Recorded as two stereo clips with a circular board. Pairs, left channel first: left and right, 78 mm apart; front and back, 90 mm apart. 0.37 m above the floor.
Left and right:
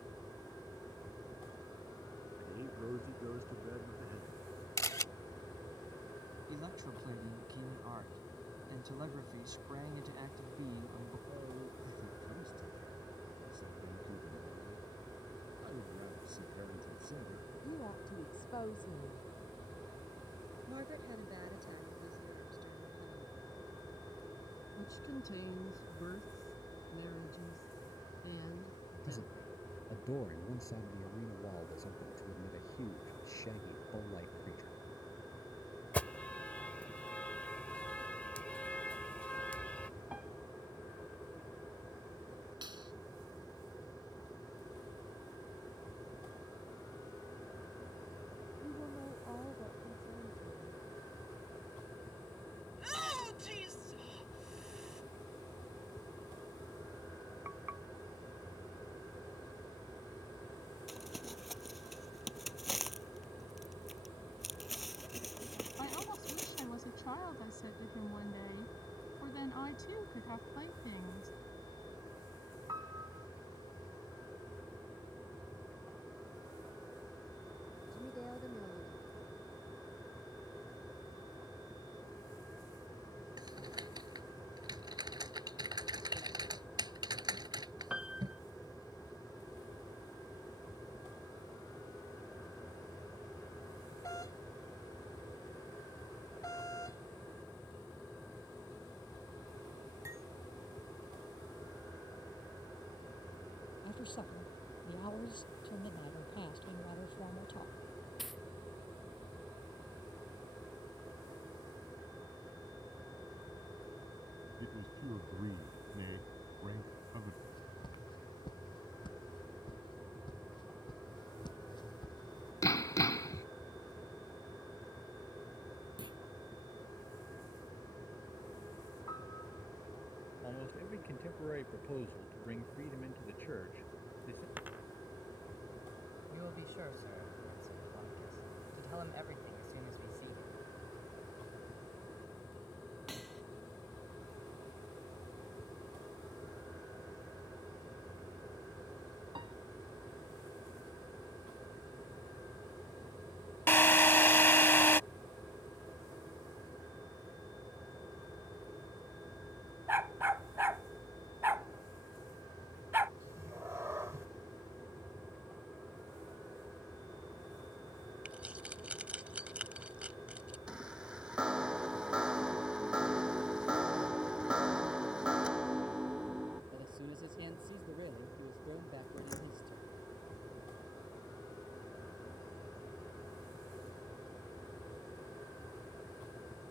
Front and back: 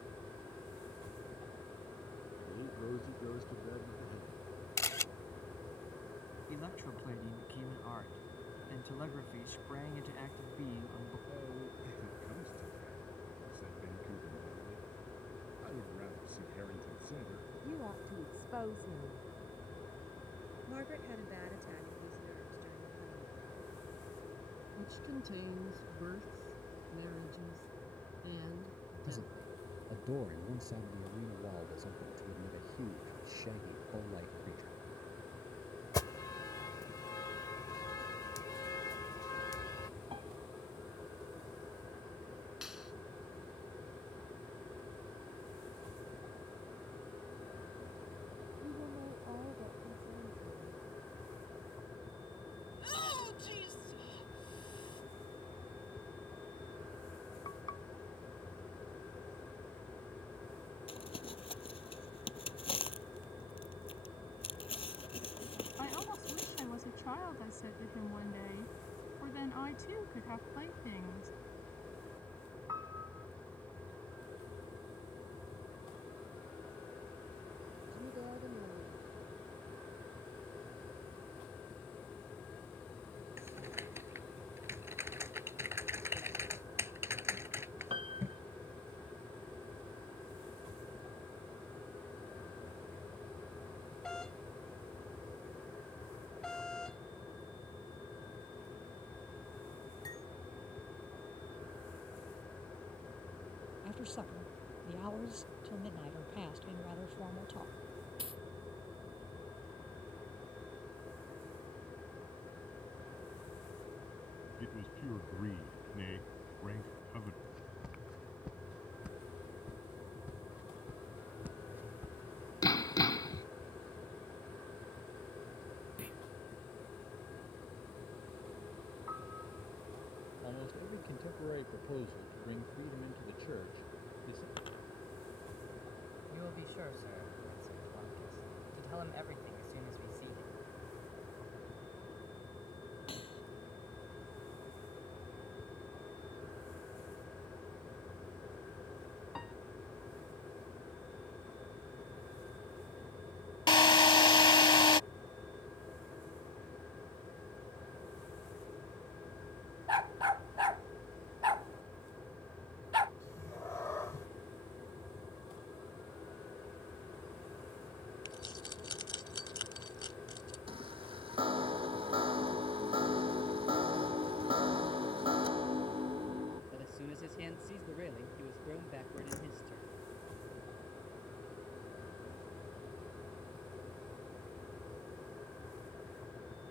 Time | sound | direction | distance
2.4 | a man speaking | 35° right | ?
4.8 | a camera shutter | 50° left | ?
6.5 | a man speaking | 65° right | ?
11.3 | a man speaking | 105° right | ?
17.6 | a woman speaking | 105° left | ?
20.7 | a woman speaking | 115° right | ?
24.8 | a woman speaking | 130° left | ?
29.1 | a man speaking | 135° left | ?
35.9 | an alarm | 25° left | ?
40.1 | a piano | 165° right | ?
42.6 | a clap | 95° right | ?
48.6 | a woman speaking | 175° left | ?
52.7 | a shout | 10° right | ?
57.5 | frying | 30° right | ?
60.9 | crumpling | straight ahead | ?
65.8 | a woman speaking | 60° left | ?
72.7 | a piano | 130° right | ?
77.9 | a woman speaking | 175° left | ?
83.4 | typing on a keyboard | 120° right | ?
87.9 | a piano | 170° right | ?
94.0 | a doorbell | 80° left | ?
100.0 | cutlery clinking | 40° right | ?
103.8 | a man speaking | 100° left | ?
108.2 | a dropped coin | straight behind | ?
114.6 | a man speaking | 75° right | ?
117.4 | footsteps | 95° left | ?
122.6 | hammering | 45° left | ?
126.0 | a clunk | 105° right | ?
129.1 | a piano | 120° left | ?
130.4 | a man speaking | 25° left | ?
134.6 | a dropped coin | 25° right | ?
136.3 | a man speaking | 130° right | ?
143.1 | hammering | straight ahead | ?
149.3 | a piano | 95° right | ?
153.7 | a drill | 30° left | ?
159.9 | a dog barking | 150° right | ?
163.2 | a cat meowing | 45° right | ?
168.2 | keys jangling | 20° right | ?
170.7 | a chime | 170° right | ?
176.7 | a man speaking | 100° right | ?
179.2 | a door slam | 50° left | ?